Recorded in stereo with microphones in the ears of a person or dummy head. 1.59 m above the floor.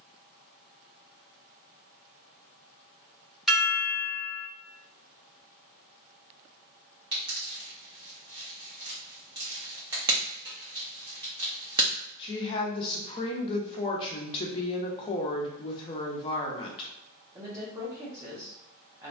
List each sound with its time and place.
3.5 s a chime: 5° right (ahead or behind), 0.9 m
7.1 s a pop: 25° right (ahead or behind), 1.0 m
12.2 s a woman speaking: 30° left (ahead or behind), 0.5 m
17.4 s a woman speaking: 20° right (ahead or behind), 1.0 m